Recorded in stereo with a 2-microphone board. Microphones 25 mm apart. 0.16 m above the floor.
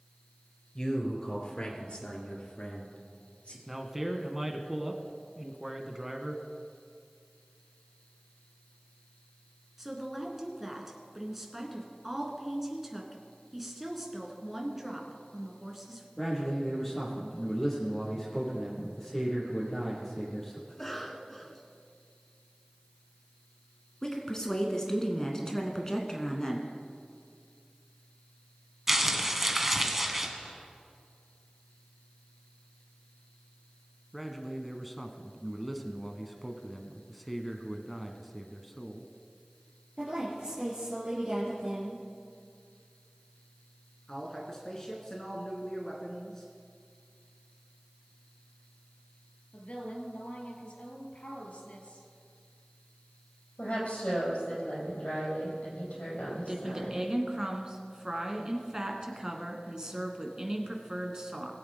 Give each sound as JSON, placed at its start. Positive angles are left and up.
{"t": 0.8, "sound": "a man speaking", "side_deg": 30, "distance_m": 2.0}
{"t": 3.7, "sound": "a man speaking", "side_deg": -10, "distance_m": 1.4}
{"t": 9.8, "sound": "a woman speaking", "side_deg": -10, "distance_m": 2.0}
{"t": 16.2, "sound": "a man speaking", "side_deg": 10, "distance_m": 5.5}
{"t": 20.7, "sound": "a cough", "side_deg": 15, "distance_m": 1.7}
{"t": 24.0, "sound": "a woman speaking", "side_deg": 25, "distance_m": 1.6}
{"t": 28.9, "sound": "crumpling", "side_deg": -10, "distance_m": 1.3}
{"t": 34.1, "sound": "a man speaking", "side_deg": 0, "distance_m": 1.2}
{"t": 40.0, "sound": "a woman speaking", "side_deg": -35, "distance_m": 3.5}
{"t": 44.1, "sound": "a man speaking", "side_deg": 20, "distance_m": 1.7}
{"t": 49.5, "sound": "a woman speaking", "side_deg": 60, "distance_m": 3.0}
{"t": 53.6, "sound": "a woman speaking", "side_deg": 75, "distance_m": 6.0}
{"t": 56.5, "sound": "a woman speaking", "side_deg": -30, "distance_m": 1.6}